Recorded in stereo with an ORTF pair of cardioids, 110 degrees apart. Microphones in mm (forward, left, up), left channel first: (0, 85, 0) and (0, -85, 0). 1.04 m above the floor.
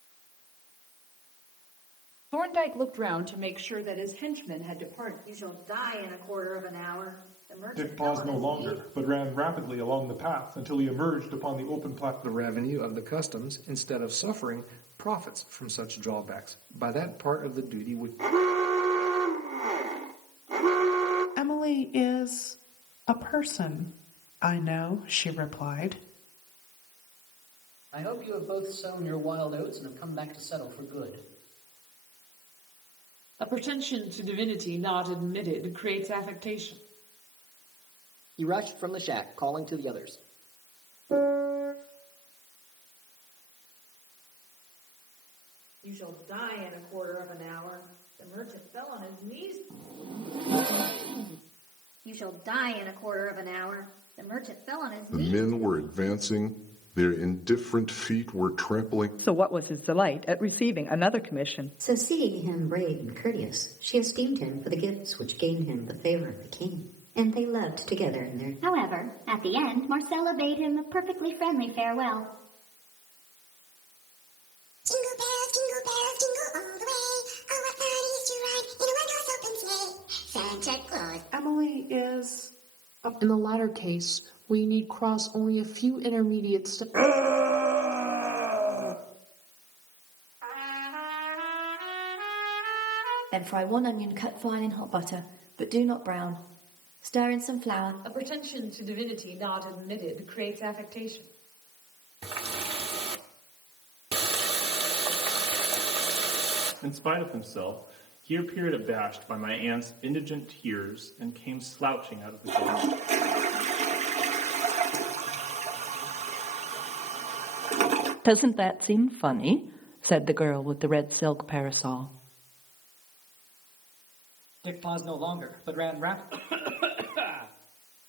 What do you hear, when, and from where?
2.3 s a woman speaking: 5° left, 1.1 m; by 5.2 s 60° right, 3 m
5.2 s a woman speaking: 70° right, 4 m
7.8 s a man speaking: 20° right, 1.5 m
12.2 s a man speaking: 65° right, 1.3 m
18.2 s an alarm: 40° right, 1.5 m
21.4 s a woman speaking: 50° left, 1.0 m
27.9 s a man speaking: 55° right, 4.5 m
33.4 s a woman speaking: 40° right, 1.4 m
38.4 s a man speaking: 25° right, 1.1 m
41.1 s a piano: 60° right, 2 m
45.8 s a woman speaking: 55° right, 3.5 m
49.7 s a zipper: 30° right, 0.7 m
52.0 s a woman speaking: 50° right, 1.7 m
55.1 s a man speaking: 5° left, 0.8 m
59.2 s a woman speaking: 5° left, 0.6 m
61.8 s a woman speaking: 55° right, 3 m
68.6 s a woman speaking: 45° right, 1.8 m
74.8 s singing: 60° right, 1.8 m
81.3 s a woman speaking: 55° right, 2.5 m
83.2 s a woman speaking: 25° right, 1.1 m
86.9 s a shout: 30° right, 1.9 m
90.4 s a trumpet: 60° right, 3.5 m
93.3 s a woman speaking: 60° right, 1.7 m
98.0 s a woman speaking: 50° right, 3 m
102.2 s a running tap: 35° right, 1.3 m
106.8 s a man speaking: 65° right, 1.6 m
112.5 s a toilet flushing: 45° right, 0.7 m
118.2 s a woman speaking: 5° right, 0.6 m
124.6 s a man speaking: 30° right, 1.8 m
126.3 s a cough: 55° right, 2 m